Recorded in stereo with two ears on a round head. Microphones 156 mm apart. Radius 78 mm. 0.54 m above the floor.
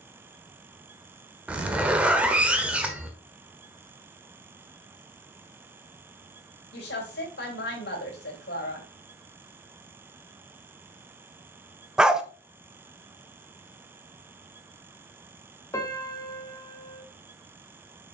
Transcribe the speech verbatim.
You shall sit by my mother, said Clara.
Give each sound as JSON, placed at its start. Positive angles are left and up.
{"t": 1.5, "sound": "a zipper", "side_deg": -10, "distance_m": 1.1}
{"t": 6.7, "sound": "a woman speaking", "side_deg": 70, "distance_m": 3.5}
{"t": 12.0, "sound": "a dog barking", "side_deg": -5, "distance_m": 0.7}
{"t": 15.7, "sound": "a piano", "side_deg": 20, "distance_m": 1.0}